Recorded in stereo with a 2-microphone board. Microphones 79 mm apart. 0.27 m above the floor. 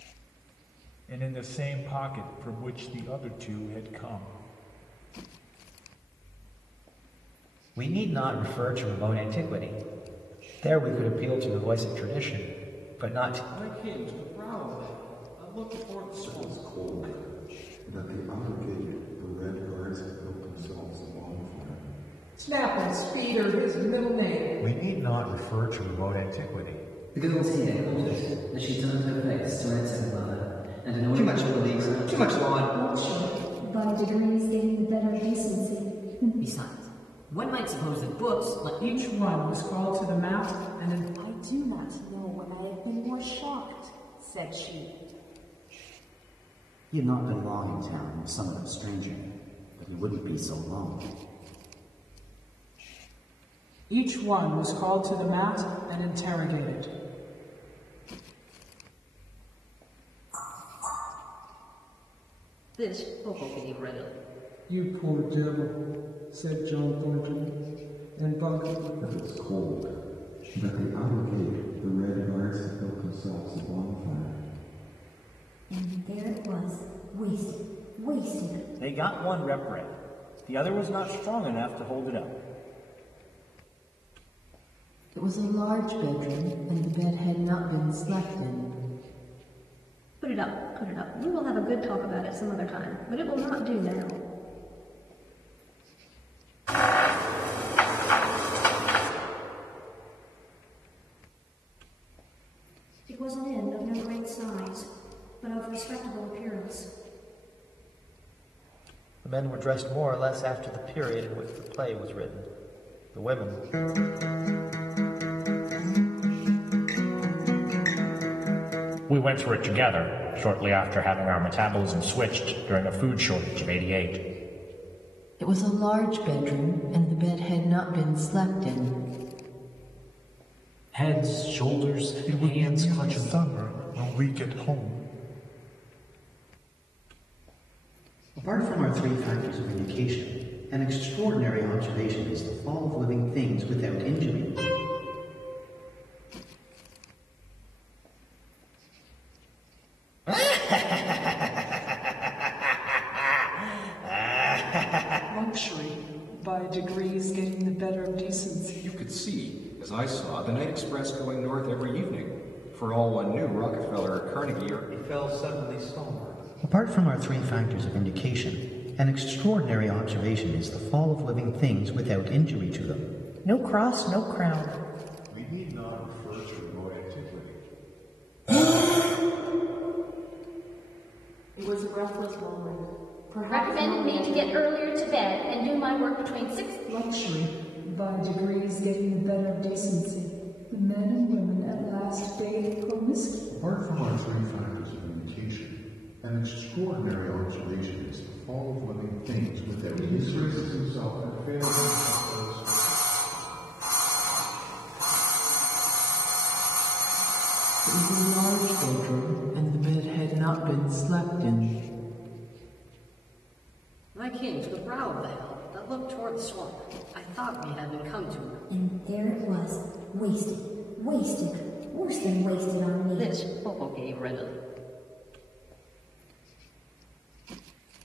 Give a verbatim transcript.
and in the same pocket from which the other two had come. We need not refer to remote antiquity. There we could appeal to the voice of tradition, but not to... I came to the brow. I looked for the soul's cold courage, and at the outer gate, the red guards had built themselves a bonfire. Snap and Speed are his middle name. We need not refer to remote antiquity. The girls here called it that she turned her face to answer her mother, and annoyed... Too much police, too much law. By degrees gaining the better decency. Besides, one might suppose that books, like each one, was called to the mouth, and then... I do not know when I have been more shocked, said she. He had not been long in town and was somewhat a stranger, but he wouldn't be so long. Each one was called to the mat and interrogated. This Poco believed readily. You poor devil, said John Thornton, and Buck. That was cold. At the outer gate, the red guards had built themselves a bonfire. And there it was, wasted, wasted. They got one reprimand. The other was not strong enough to hold it up. It was a large bedroom, and the bed had not been slept in. Put it up, put it up. We will have a good talk about it some other time, but it will not do now. It was an inn of no great size, but of respectable appearance. The men were dressed more or less after the period in which the play was written. The women... We went through it together, shortly after having our metabolism switched during a food shortage of eighty-eight. It was a large bedroom, and the bed had not been slept in. Heads, shoulders, it hands clutching summer when we get home. Apart from our three factors of indication, an extraordinary observation is the fall of living things without injury. Luxury, by degrees getting the better of decency. You could see, as I saw, the night express going north every evening. For all one knew, Rockefeller or Carnegie or... He fell suddenly stalwart. Apart from our three factors of indication, an extraordinary observation is the fall of living things without injury to them. No cross, no crown. We need not refer to remote antiquity. It was a breathless moment. Perhaps recommended me to get earlier to bed and do my work between six... Luxury, by degrees getting the better of decency. The men and women at last bathed promiscuously. Apart from our three factors of indication, an extraordinary observation is the fall of living things without he disgraces himself and fails It was a large bedroom, and the bed had not been slept in. I came to the brow of the hill that looked toward the swamp. I thought we had been come to. And there it was, wasted, wasted, worse than wasted on me. This Popo gave readily.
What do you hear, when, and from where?
1.1 s a man speaking: 10° left (ahead or behind), 0.9 m
7.8 s a man speaking: 20° right (ahead or behind), 1.4 m
13.5 s a man speaking: 15° right (ahead or behind), 4.5 m
16.2 s a man speaking: 35° right (ahead or behind), 7 m
22.4 s a woman speaking: 55° right (ahead or behind), 5.5 m
24.6 s a man speaking: 45° left (ahead or behind), 1.4 m
27.1 s a man speaking: 20° right (ahead or behind), 5 m
31.2 s a woman speaking: 10° right (ahead or behind), 5.5 m
32.7 s a woman speaking: 60° right (ahead or behind), 3 m
36.4 s a man speaking: 30° left (ahead or behind), 3 m
38.8 s a woman speaking: 25° left (ahead or behind), 3.5 m
41.2 s a woman speaking: 60° right (ahead or behind), 2 m
46.9 s a man speaking: 60° right (ahead or behind), 2 m
53.9 s a woman speaking: 55° right (ahead or behind), 1.7 m
60.3 s knocking: 50° right (ahead or behind), 4.5 m
62.8 s a man speaking: 5° right (ahead or behind), 3 m
64.7 s a woman speaking: 60° right (ahead or behind), 3.5 m
69.0 s a man speaking: 45° right (ahead or behind), 3 m
75.7 s a woman speaking: 45° right (ahead or behind), 2.0 m
78.8 s a man speaking: 30° left (ahead or behind), 1.0 m
85.2 s a woman speaking: 45° right (ahead or behind), 3.5 m
90.2 s a woman speaking: 10° right (ahead or behind), 2 m
96.7 s a crack: 25° left (ahead or behind), 1.4 m
103.1 s a woman speaking: centre (ahead or behind), 5 m
109.2 s a man speaking: 5° right (ahead or behind), 0.9 m
113.7 s a guitar: 45° left (ahead or behind), 0.8 m
119.1 s a man speaking: 15° right (ahead or behind), 1.0 m
125.4 s a woman speaking: 5° right (ahead or behind), 1.7 m
130.9 s a man speaking: 5° left (ahead or behind), 2.5 m
132.3 s a man speaking: 10° right (ahead or behind), 0.9 m
138.4 s a man speaking: 5° left (ahead or behind), 5 m
144.6 s a violin: centre (ahead or behind), 5.5 m
150.3 s laughter: 5° right (ahead or behind), 1.2 m
155.3 s a woman speaking: 10° left (ahead or behind), 1.8 m
158.8 s a man speaking: centre (ahead or behind), 2.5 m
164.9 s a man speaking: 15° right (ahead or behind), 5.5 m
166.6 s a man speaking: centre (ahead or behind), 1.0 m
173.4 s a woman speaking: 25° left (ahead or behind), 1.1 m
175.3 s a man speaking: 65° right (ahead or behind), 4 m
178.5 s breathing: 30° left (ahead or behind), 1.7 m
181.6 s a woman speaking: 35° right (ahead or behind), 7 m
183.5 s a woman speaking: 15° right (ahead or behind), 2 m
186.9 s a woman speaking: 50° right (ahead or behind), 3 m
193.5 s a man speaking: 55° right (ahead or behind), 5.5 m
199.9 s a man speaking: 70° right (ahead or behind), 4.5 m
201.6 s a doorbell: 45° right (ahead or behind), 2.5 m
207.9 s a woman speaking: 25° right (ahead or behind), 3 m
214.2 s a man speaking: 10° right (ahead or behind), 3 m
218.7 s a woman speaking: 55° right (ahead or behind), 4.5 m
223.2 s a man speaking: 5° left (ahead or behind), 1.7 m